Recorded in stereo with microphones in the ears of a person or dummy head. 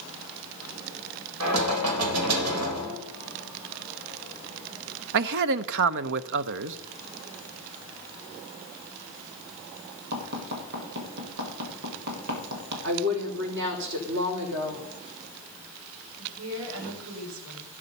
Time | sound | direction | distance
1.4 | knocking | 85° right | 4 m
5.1 | a man speaking | 65° right (ahead or behind) | 0.7 m
10.1 | tapping | 55° right (ahead or behind) | 4 m
12.8 | a woman speaking | 60° right (ahead or behind) | 4 m
16.2 | a woman speaking | 85° right | 6.5 m